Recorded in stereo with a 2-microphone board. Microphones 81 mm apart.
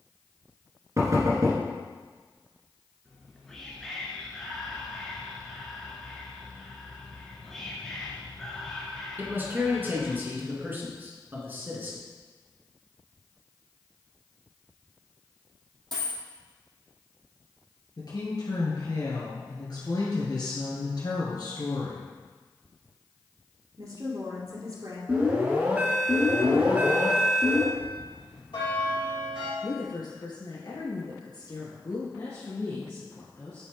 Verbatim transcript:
It must carry its agency to the persons of the citizen. The king turned pale and explained to his son the terrible story. Mister Lawrence and his grandmother. You're the first person I ever knew that could scare a blue. As for me, support those.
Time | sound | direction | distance
1.0 | knocking | 45° right (ahead or behind) | 1.4 m
3.0 | whispering | 5° left (ahead or behind) | 1.5 m
9.2 | a man speaking | 25° right (ahead or behind) | 1.5 m
15.9 | a dropped coin | 60° right (ahead or behind) | 1.8 m
18.0 | a woman speaking | 55° left (ahead or behind) | 2 m
23.8 | a woman speaking | 50° right (ahead or behind) | 2.0 m
25.1 | an alarm | 20° right (ahead or behind) | 1.5 m
27.8 | a bell | 70° left (ahead or behind) | 3 m
29.6 | a woman speaking | 60° left (ahead or behind) | 2.5 m
32.1 | a woman speaking | 35° left (ahead or behind) | 1.7 m